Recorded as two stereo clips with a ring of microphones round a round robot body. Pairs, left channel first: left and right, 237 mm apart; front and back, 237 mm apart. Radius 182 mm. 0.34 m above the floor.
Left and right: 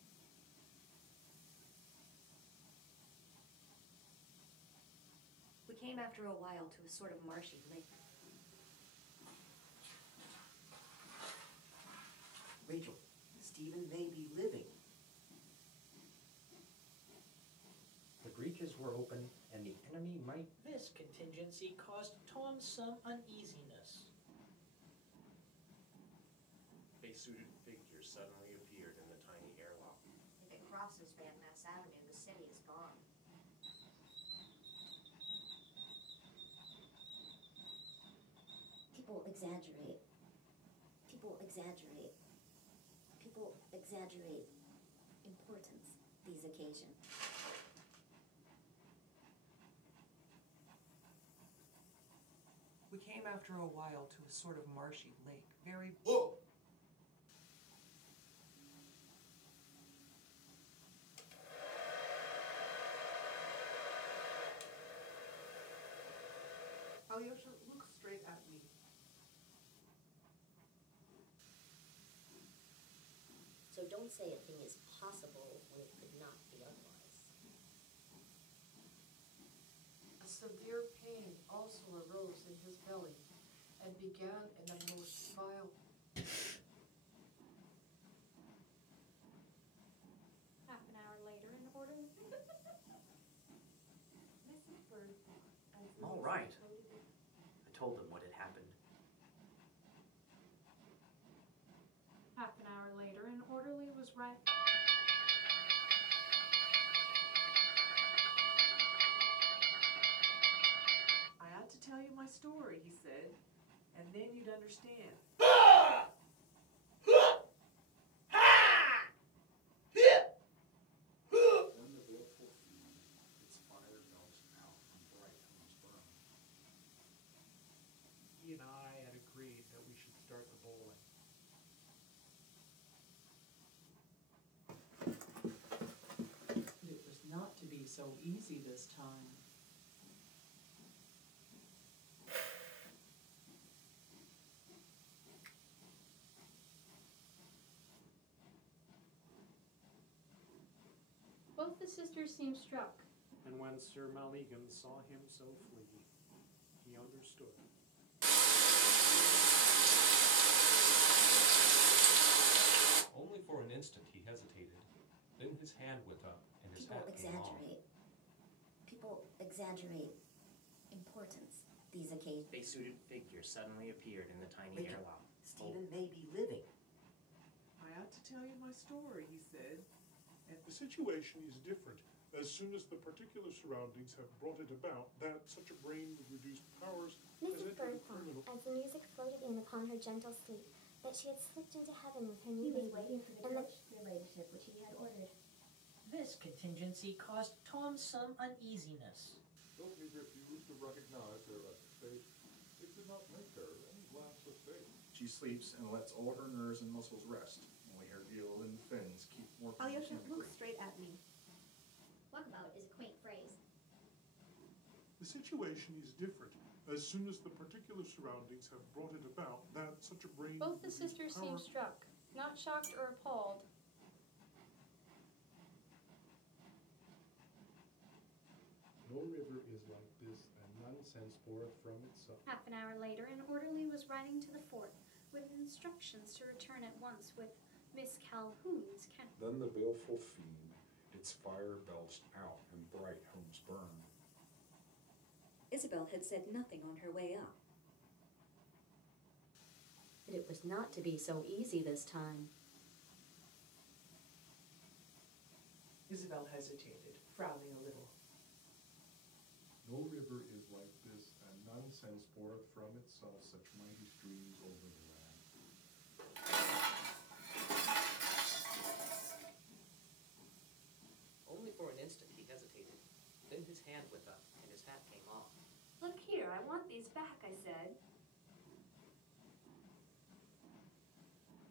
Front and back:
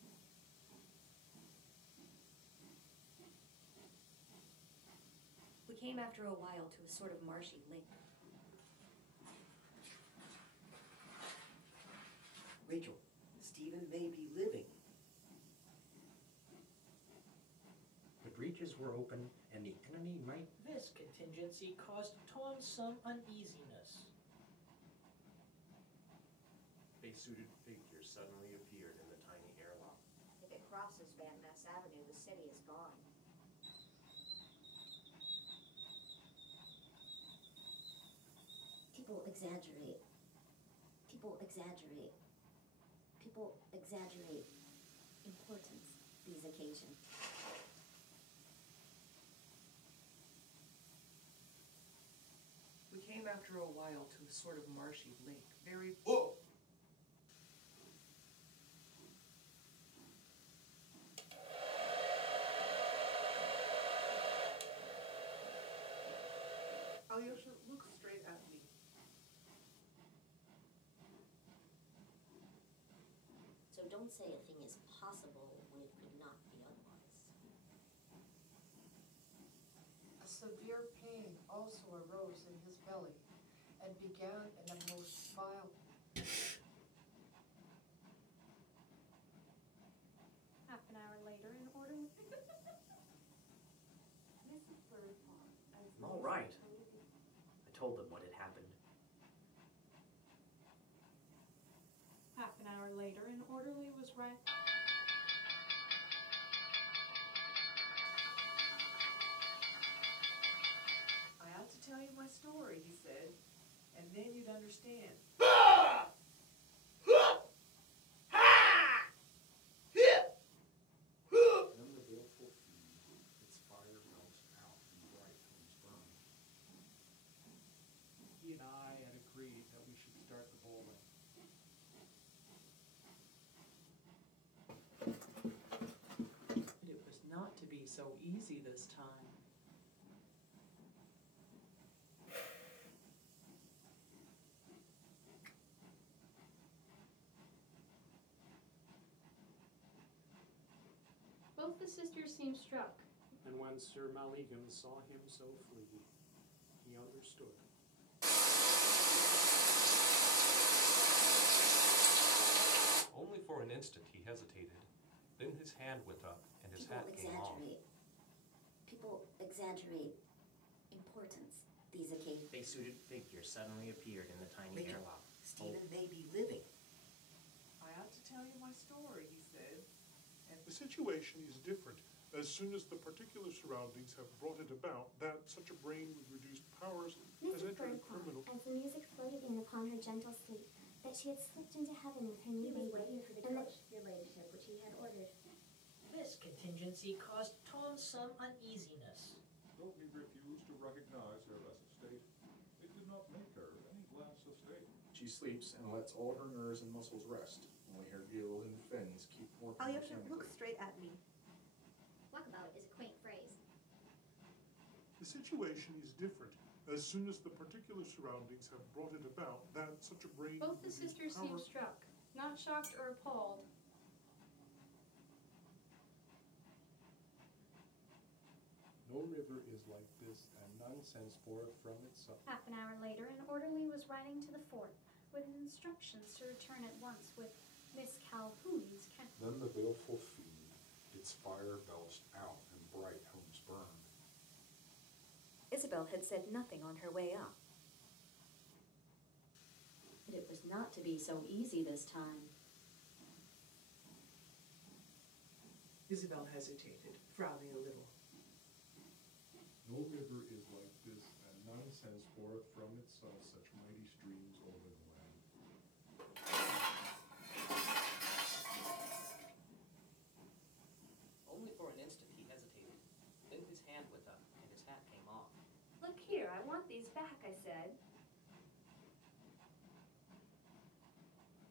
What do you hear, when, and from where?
5.7 s a woman speaking: 170° left, 1.2 m
7.9 s footsteps: 170° left, 1.0 m; by 12.6 s 80° right, 1.9 m
12.7 s a man speaking: 120° right, 2.0 m
18.2 s a man speaking: 160° right, 1.8 m
20.6 s a man speaking: 75° right, 1.7 m
27.0 s a man speaking: 75° right, 1.6 m
30.4 s a woman speaking: 50° right, 2.0 m
33.6 s a squeak: 125° right, 1.1 m
38.9 s a woman speaking: 155° right, 1.7 m
41.1 s a woman speaking: 80° right, 1.3 m
47.0 s crumpling: 85° right, 0.9 m
52.9 s a woman speaking: 35° right, 1.4 m
56.0 s a shout: 65° right, 2.0 m
61.2 s a hair dryer: 110° left, 0.5 m
67.1 s a woman speaking: 135° right, 2.0 m
73.7 s a woman speaking: 45° right, 1.2 m
80.2 s a woman speaking: 105° right, 3 m
84.7 s tape being pulled: 95° right, 1.3 m
86.2 s breathing: 155° left, 1.3 m
90.7 s a woman speaking: 60° right, 1.3 m
92.2 s a giggle: 120° right, 2.5 m
94.4 s a woman speaking: 110° right, 2.5 m
96.0 s a man speaking: 90° right, 1.3 m
102.4 s a woman speaking: 105° right, 3 m
104.5 s a bell: 30° right, 0.5 m
111.4 s a woman speaking: 95° right, 2.5 m
115.4 s a scream: 100° right, 2.5 m
121.7 s a man speaking: 105° right, 1.6 m
128.4 s a man speaking: 175° left, 1.4 m
134.7 s running footsteps: 85° right, 1.2 m; by 136.7 s 50° right, 1.8 m
136.8 s a woman speaking: 140° right, 1.5 m
142.3 s a whoosh: 55° right, 0.6 m
145.4 s a finger snap: 85° right, 1.4 m
151.6 s a woman speaking: 135° right, 1.6 m
153.4 s a man speaking: 155° right, 0.9 m
158.2 s frying: 105° right, 0.7 m
163.1 s a man speaking: 85° left, 1.3 m
166.8 s a woman speaking: 120° right, 1.4 m
172.5 s a man speaking: 85° right, 1.1 m
174.7 s a man speaking: 165° left, 1.2 m
177.8 s a woman speaking: 75° right, 2.5 m
180.7 s a man speaking: 95° left, 0.9 m
187.4 s a woman speaking: 25° right, 1.0 m
192.6 s a woman speaking: 120° right, 2.5 m
196.1 s a man speaking: 60° right, 2 m
199.8 s a man speaking: 165° right, 1.6 m
205.1 s a man speaking: 115° right, 1.8 m
209.8 s a woman speaking: 115° right, 0.9 m
212.3 s a woman speaking: 145° right, 1.0 m
215.2 s a man speaking: 130° right, 0.8 m
220.6 s a woman speaking: 30° right, 1.1 m
222.8 s a clink: 80° right, 2 m
229.1 s a man speaking: 125° left, 0.9 m
232.5 s a woman speaking: 75° right, 1.2 m
239.4 s a man speaking: 70° right, 1.7 m
245.7 s a woman speaking: 80° left, 0.9 m
250.3 s a woman speaking: 55° right, 1.2 m
256.1 s a woman speaking: 170° right, 1.7 m
259.8 s a man speaking: 115° right, 2.5 m
266.2 s dishes clattering: 90° right, 0.8 m
271.5 s a man speaking: 60° right, 1.2 m
276.0 s a woman speaking: 85° right, 2 m